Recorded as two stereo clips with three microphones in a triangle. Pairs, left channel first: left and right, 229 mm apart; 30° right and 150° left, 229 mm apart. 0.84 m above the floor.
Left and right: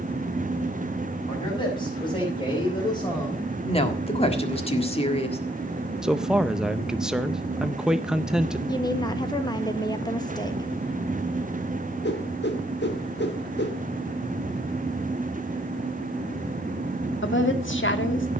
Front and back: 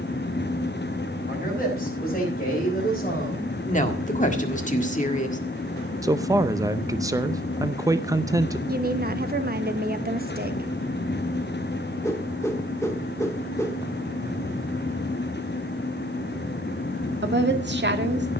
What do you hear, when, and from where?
1.3 s a man speaking: 20° left, 6 m
3.6 s a woman speaking: 25° left, 1.7 m
6.0 s a man speaking: 170° right, 0.5 m
8.7 s a woman speaking: 155° left, 1.1 m
12.0 s a whoosh: 45° left, 1.1 m
17.2 s a woman speaking: 115° left, 1.7 m